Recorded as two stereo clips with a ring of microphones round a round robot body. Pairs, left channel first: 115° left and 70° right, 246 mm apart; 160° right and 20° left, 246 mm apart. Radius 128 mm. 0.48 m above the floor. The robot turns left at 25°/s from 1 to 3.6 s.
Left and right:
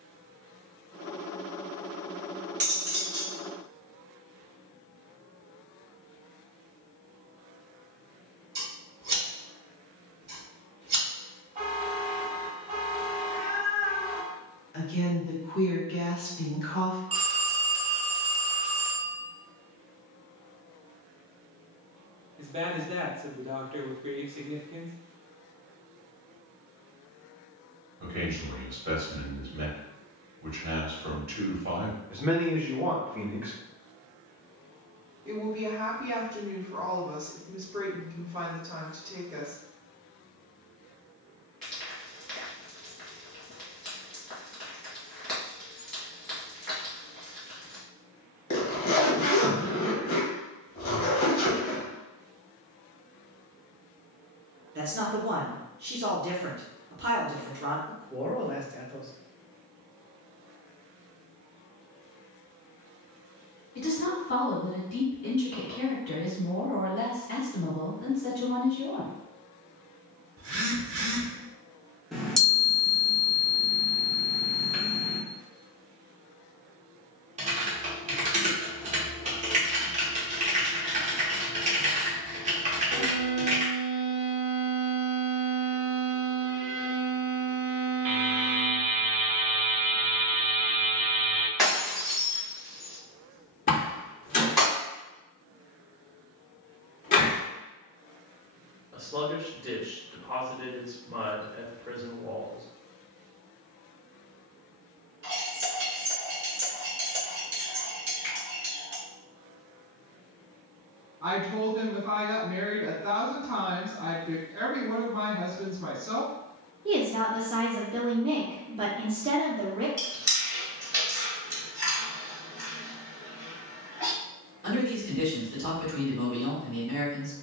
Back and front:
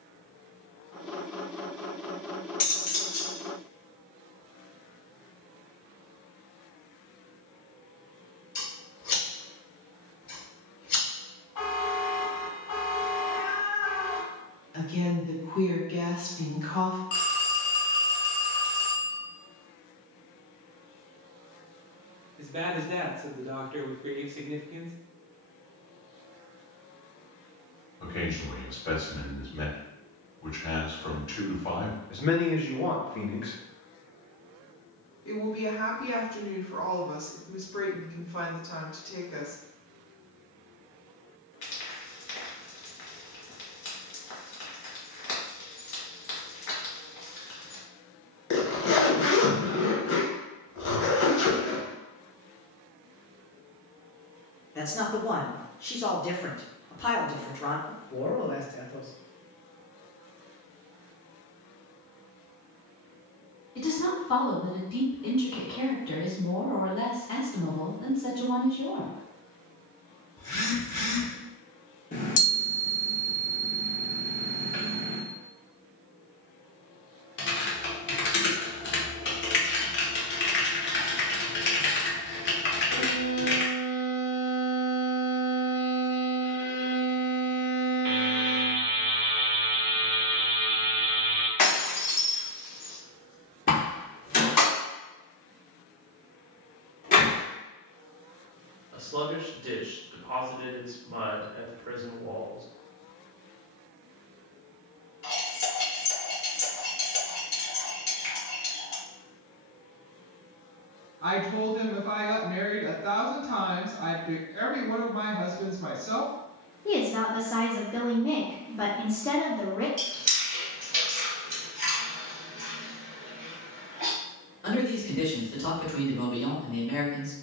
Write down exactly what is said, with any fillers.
Again, the queer gasping cough. As bad as that, said the doctor with grave significance. Occasionally, a specimen is met which has from two to five. As many as you want, Phoenix. It will be a happy afternoon for all of us if Miss Brayton can find the time to take us. That's not the one. She's all different. A pile different, Ron. A quarrel, Esthetos. It does not follow that a deep, intricate character is more or less estimable than such a one as yours. A sluggish ditch deposited its mud at the prison walls. I told him if I got married a thousand times, I'd pick every one of my husbands myself. He is about the size of Billy Mick, but instead of the rich... Under these conditions, the talk between de Morbihan and the Americans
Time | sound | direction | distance
2.6 | cutlery clinking | 125° right | 1.0 m
8.6 | scissors | 115° right | 2.0 m
11.6 | a buzzer | 130° right | 1.2 m
13.2 | a cat meowing | 165° left | 1.2 m
14.7 | a woman speaking | 155° left | 1.3 m
17.1 | a phone ringing | 125° right | 0.7 m
22.4 | a man speaking | 20° right | 0.8 m
28.0 | a man speaking | 115° right | 2.0 m
32.1 | a man speaking | 145° right | 0.9 m
35.2 | a woman speaking | 140° right | 1.5 m
41.6 | frying | 160° right | 1.6 m
48.5 | a zipper | straight behind | 1.2 m
54.8 | a man speaking | 85° right | 0.9 m
57.9 | a man speaking | 155° right | 1.5 m
63.8 | a woman speaking | 140° left | 1.6 m
70.4 | a phone buzzing | 80° right | 0.9 m
72.1 | a chime | 160° right | 1.1 m
77.4 | typing on a keyboard | 125° right | 0.8 m
82.9 | a violin | 125° right | 0.8 m
88.0 | a buzzer | 25° right | 0.5 m
91.6 | breaking glass | 160° right | 1.9 m
93.7 | a door slam | 160° left | 1.1 m
98.9 | a man speaking | straight ahead | 1.1 m
105.2 | cutlery clinking | 110° right | 1.1 m
108.2 | a finger snap | 165° right | 1.7 m
111.2 | a woman speaking | 5° left | 1.5 m
116.8 | a woman speaking | 95° right | 0.7 m
120.0 | chewing | straight ahead | 1.4 m
124.6 | a man speaking | 115° right | 1.9 m